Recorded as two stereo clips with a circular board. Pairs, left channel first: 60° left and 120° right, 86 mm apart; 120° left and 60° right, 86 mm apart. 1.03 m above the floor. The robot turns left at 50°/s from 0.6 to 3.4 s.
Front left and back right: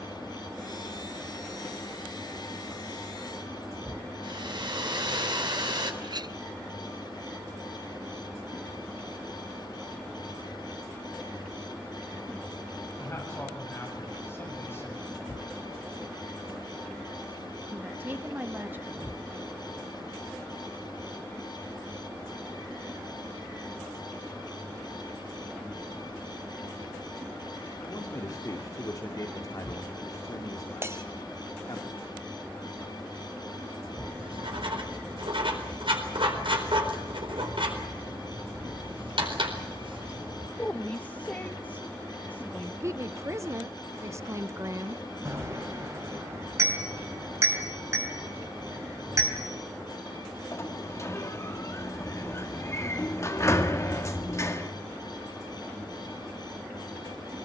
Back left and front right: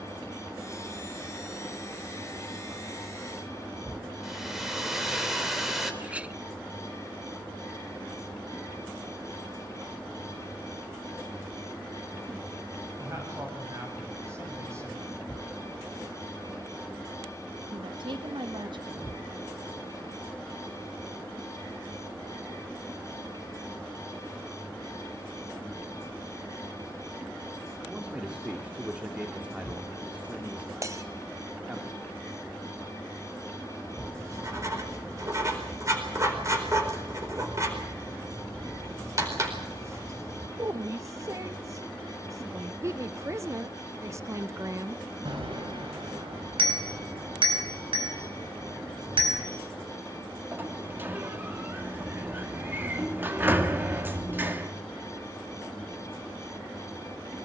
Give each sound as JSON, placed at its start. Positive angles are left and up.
{"t": 4.2, "sound": "a hair dryer", "azimuth_deg": -145, "distance_m": 3.0}
{"t": 6.0, "sound": "a clink", "azimuth_deg": -135, "distance_m": 0.6}
{"t": 13.0, "sound": "a man speaking", "azimuth_deg": -5, "distance_m": 7.0}
{"t": 17.7, "sound": "a woman speaking", "azimuth_deg": -55, "distance_m": 1.3}
{"t": 27.8, "sound": "a man speaking", "azimuth_deg": 15, "distance_m": 2.5}
{"t": 30.8, "sound": "breaking glass", "azimuth_deg": -80, "distance_m": 1.3}
{"t": 34.1, "sound": "writing", "azimuth_deg": -115, "distance_m": 4.5}
{"t": 40.6, "sound": "a woman speaking", "azimuth_deg": -10, "distance_m": 0.7}
{"t": 42.8, "sound": "a woman speaking", "azimuth_deg": -90, "distance_m": 0.8}
{"t": 45.2, "sound": "a bicycle bell", "azimuth_deg": -65, "distance_m": 4.0}
{"t": 50.5, "sound": "a sliding door", "azimuth_deg": 5, "distance_m": 1.6}